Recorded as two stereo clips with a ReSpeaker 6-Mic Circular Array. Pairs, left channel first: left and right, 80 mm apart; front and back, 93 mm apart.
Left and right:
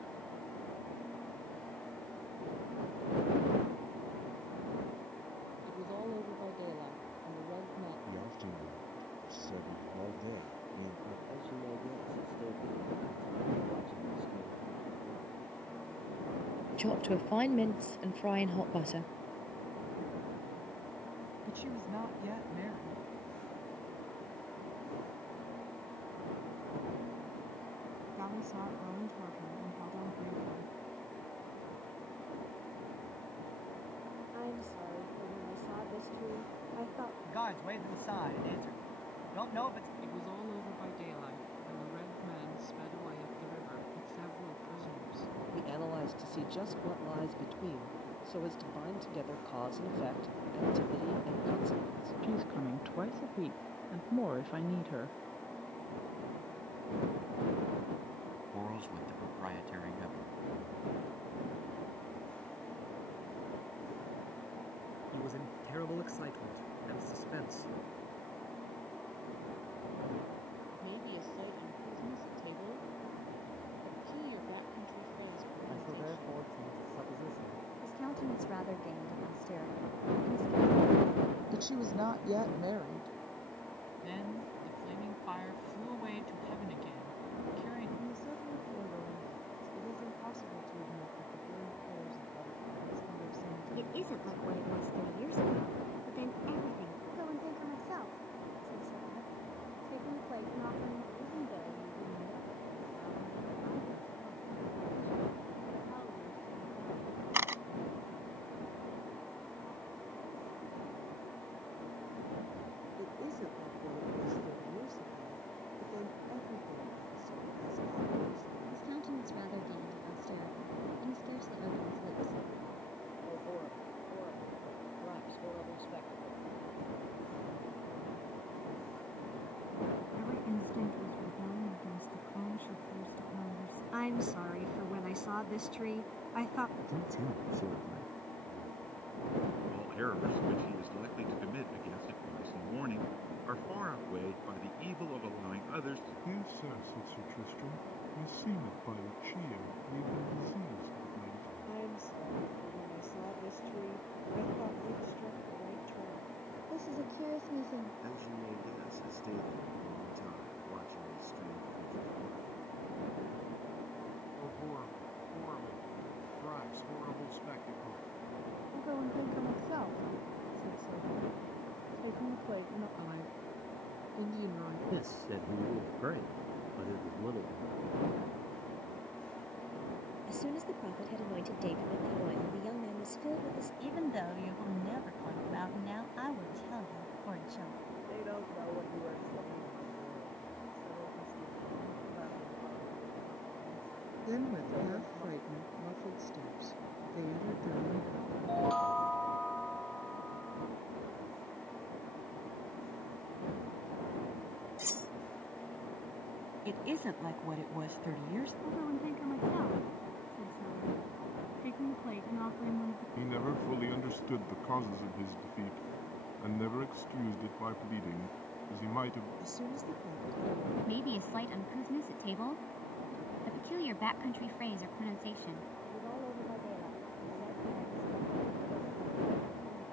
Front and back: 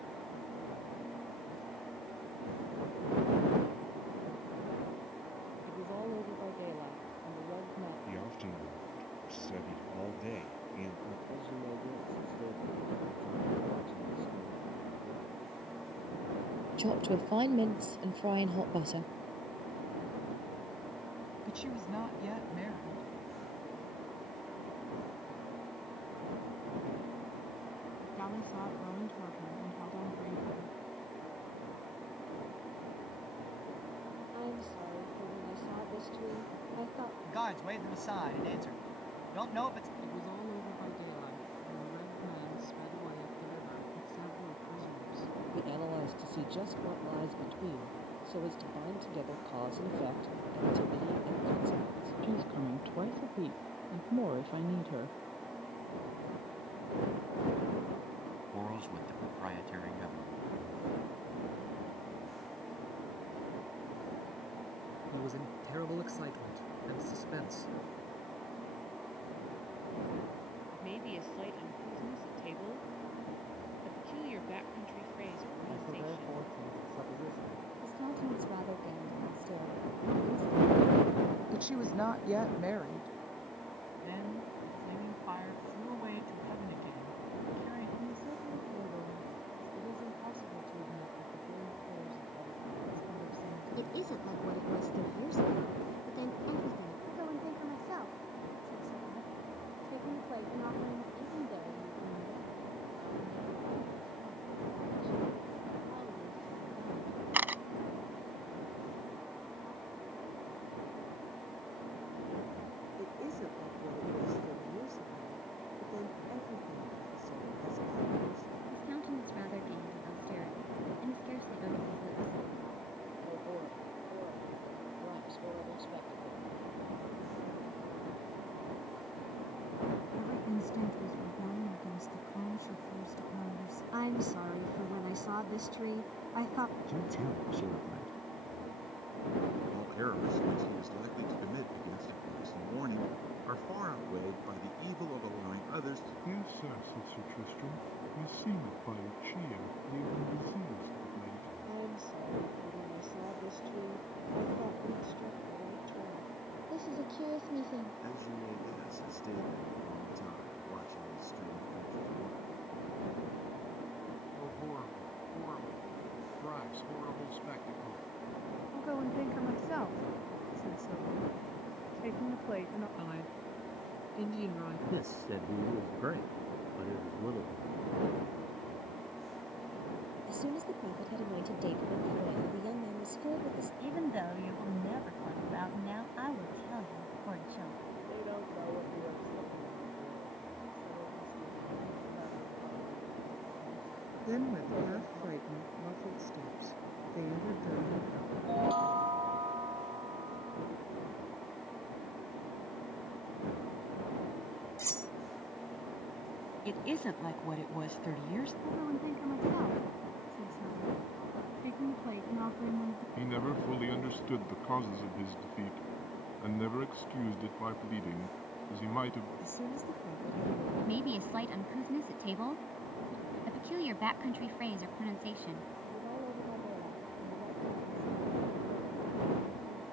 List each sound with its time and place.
5.7 s a woman speaking: 120° right
8.1 s a man speaking: 80° right
11.3 s a man speaking: 170° right
16.8 s a woman speaking: 160° left
21.4 s a woman speaking: 110° right
28.2 s a woman speaking: 65° right
34.3 s a woman speaking: 145° right
37.2 s a man speaking: 90° left
40.0 s a woman speaking: 5° left
45.5 s a man speaking: 170° left
52.2 s a woman speaking: 170° right
58.5 s a man speaking: 130° right
65.1 s a man speaking: 135° left
70.7 s a woman speaking: 100° right
75.7 s a man speaking: 140° right
77.8 s a woman speaking: 170° left
81.5 s a woman speaking: 105° right
84.0 s a woman speaking: straight behind
88.0 s a woman speaking: 170° left
93.8 s a woman speaking: 35° left
97.1 s a woman speaking: 130° right
101.2 s a woman speaking: 155° left
107.3 s a camera shutter: 125° right
113.0 s a woman speaking: 125° right
118.7 s a woman speaking: 110° right
123.2 s a man speaking: 155° left
130.2 s a woman speaking: 35° left
133.9 s a woman speaking: 170° right
136.8 s a man speaking: 90° right
139.7 s a man speaking: 155° right
146.2 s a man speaking: 50° left
151.7 s a woman speaking: 145° left
156.7 s a woman speaking: 145° right
158.0 s a man speaking: 45° right
164.3 s a man speaking: 60° left
168.7 s a woman speaking: 85° right
173.0 s a woman speaking: 85° right
174.9 s a man speaking: 130° right
180.3 s a woman speaking: 170° left
183.8 s a woman speaking: 170° right
188.1 s a woman speaking: 155° right
194.3 s a woman speaking: 125° right
198.5 s a chime: 170° left
204.8 s cutlery clinking: 50° right
206.7 s a woman speaking: 60° right
208.6 s a woman speaking: 140° left
213.2 s a man speaking: 60° left
219.4 s a woman speaking: 65° right
220.8 s a woman speaking: 125° left
225.8 s a woman speaking: 175° right